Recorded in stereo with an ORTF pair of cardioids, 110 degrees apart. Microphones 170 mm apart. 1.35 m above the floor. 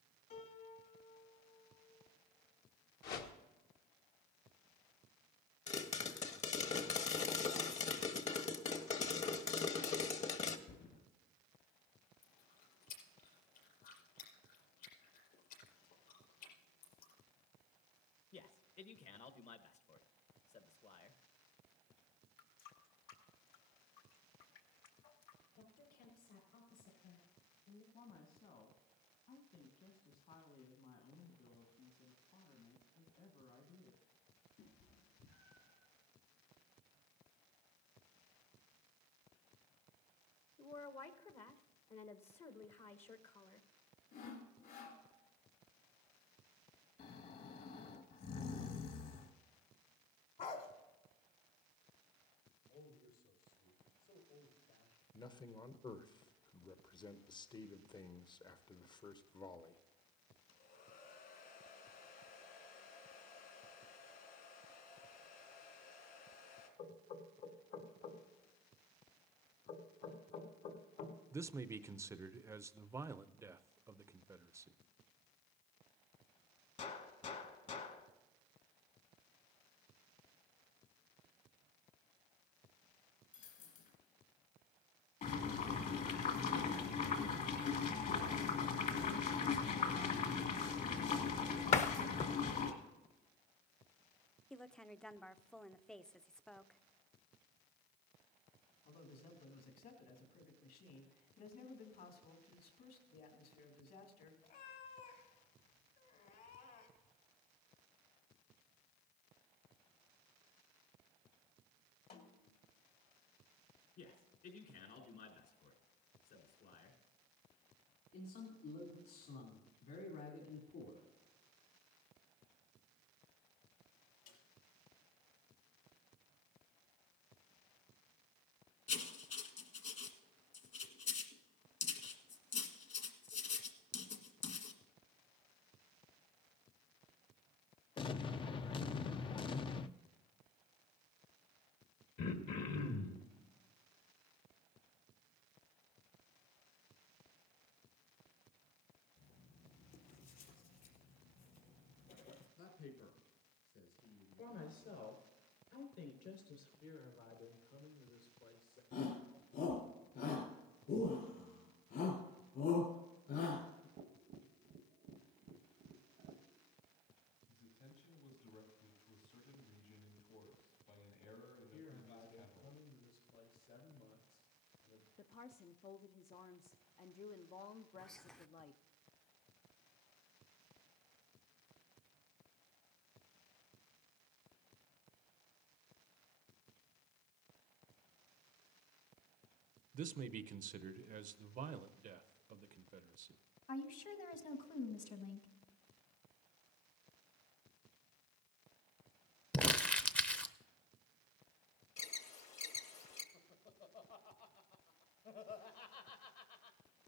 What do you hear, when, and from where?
0.3 s a piano: 65° left, 3 m
3.0 s a whoosh: 70° left, 1.6 m
5.7 s a pop: 45° left, 1.3 m
10.7 s a thud: 65° left, 4 m
12.2 s chewing: 65° left, 5 m
18.3 s a man speaking: 45° left, 1.1 m
22.4 s a running tap: 70° left, 1.8 m
25.6 s a woman speaking: 70° left, 5.5 m
27.9 s a woman speaking: 55° left, 1.9 m
34.6 s a cat meowing: 65° left, 5.5 m
40.6 s a woman speaking: 40° left, 1.0 m
44.1 s sawing: 60° left, 3 m
47.0 s snoring: 55° left, 2 m
50.4 s a dog barking: 55° left, 2 m
52.7 s a man speaking: 65° left, 6 m
55.1 s a man speaking: 30° left, 0.8 m
60.5 s a hair dryer: 70° left, 4.5 m
66.8 s knocking: 65° left, 2.5 m
71.3 s a man speaking: 15° right, 0.6 m
76.8 s a gunshot: 45° left, 1.7 m
83.3 s a dropped coin: 65° left, 3.5 m
85.2 s boiling: 60° left, 2.5 m
91.7 s a door slam: 45° left, 1.0 m
94.5 s a woman speaking: 5° left, 0.6 m
98.8 s a man speaking: 65° left, 2.5 m
104.4 s a cat meowing: 65° left, 3 m
112.1 s a snare drum: 65° left, 2 m
114.0 s a man speaking: 70° left, 4.5 m
118.1 s a man speaking: 65° left, 3 m
124.3 s a snare drum: 70° left, 6 m
128.9 s writing: 45° left, 1.7 m
138.0 s an explosion: 30° left, 0.5 m
142.2 s throat clearing: 55° left, 1.5 m
149.2 s writing: 65° left, 4 m
152.6 s a man speaking: 65° left, 4.5 m
154.4 s a woman speaking: 70° left, 5 m
156.8 s a man speaking: 65° left, 1.6 m
158.9 s a shout: 70° left, 4 m
164.0 s tapping: 70° right, 1.2 m
167.5 s a man speaking: 70° left, 3 m
171.7 s a man speaking: 65° left, 4 m
175.2 s a woman speaking: 35° left, 0.5 m
178.0 s whispering: 5° left, 0.6 m
189.9 s a man speaking: 50° right, 0.8 m
193.7 s a woman speaking: 50° left, 1.6 m
199.5 s crumpling: 10° left, 0.7 m
202.0 s an alarm: 45° left, 1.2 m
203.3 s laughter: 60° left, 1.7 m